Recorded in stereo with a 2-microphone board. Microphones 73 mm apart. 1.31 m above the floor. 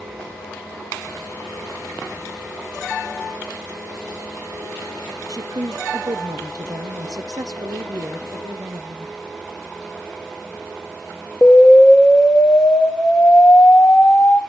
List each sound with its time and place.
5.3 s a woman speaking: 55° right (ahead or behind), 0.8 m
11.4 s an explosion: 25° left (ahead or behind), 1.2 m